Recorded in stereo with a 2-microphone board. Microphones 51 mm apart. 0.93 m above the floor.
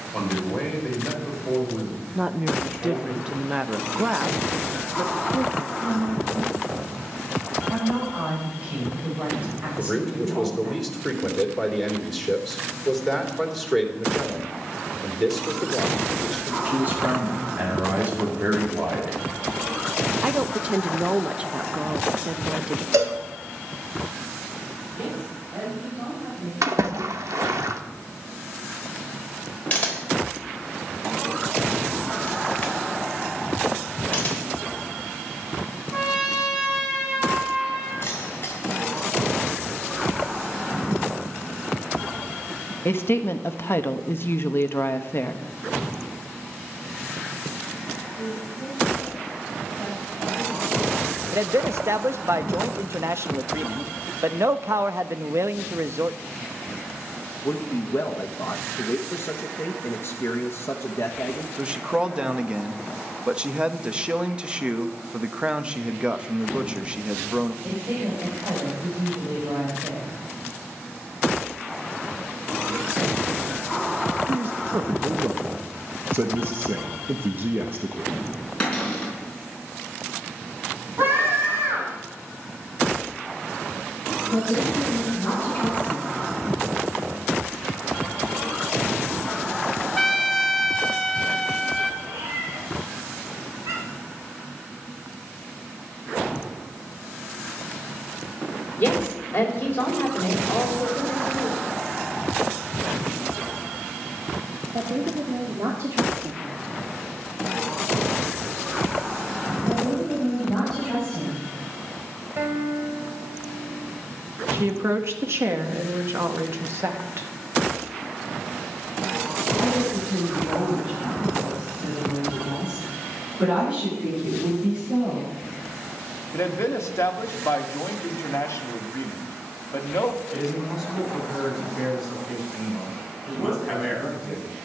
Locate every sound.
0.1 s a man speaking: 10° left (ahead or behind), 5.5 m
2.1 s a woman speaking: 20° right (ahead or behind), 0.6 m
5.8 s a woman speaking: 25° right (ahead or behind), 5.5 m
9.8 s a man speaking: 5° right (ahead or behind), 3 m
16.6 s a man speaking: 35° right (ahead or behind), 3 m
20.2 s a woman speaking: 20° right (ahead or behind), 0.6 m
22.9 s a cowbell: 80° right, 1.6 m
24.9 s a woman speaking: 35° right (ahead or behind), 6 m
26.6 s a splash: 80° right, 1.1 m
29.7 s a camera shutter: 30° left (ahead or behind), 3.5 m
35.9 s a trumpet: 5° right (ahead or behind), 7 m
38.0 s keys jangling: 50° left (ahead or behind), 3.5 m
42.9 s a woman speaking: 50° left (ahead or behind), 0.9 m
48.1 s a woman speaking: 5° left (ahead or behind), 6.5 m
51.3 s a man speaking: 60° right (ahead or behind), 0.7 m
57.4 s a man speaking: 50° left (ahead or behind), 1.2 m
61.6 s a man speaking: 20° right (ahead or behind), 0.9 m
67.6 s a woman speaking: 40° right (ahead or behind), 5.5 m
74.3 s a man speaking: 45° right (ahead or behind), 1.0 m
78.6 s a cupboard door: 20° left (ahead or behind), 5 m
81.0 s a scream: 45° right (ahead or behind), 6.5 m
84.3 s a woman speaking: 35° left (ahead or behind), 8.5 m
90.0 s a trumpet: 5° left (ahead or behind), 1.1 m
92.0 s a cat meowing: 65° right (ahead or behind), 4.5 m
98.8 s a woman speaking: 40° left (ahead or behind), 4 m
104.7 s a woman speaking: 70° right (ahead or behind), 1.7 m
109.7 s a woman speaking: 15° left (ahead or behind), 6.5 m
112.4 s a guitar: 45° right (ahead or behind), 2.0 m
114.5 s a woman speaking: 55° right (ahead or behind), 1.5 m
119.6 s a woman speaking: 15° right (ahead or behind), 10 m
126.3 s a man speaking: 70° left (ahead or behind), 1.6 m
130.3 s a man speaking: centre (ahead or behind), 8 m
133.3 s a man speaking: 5° left (ahead or behind), 5.5 m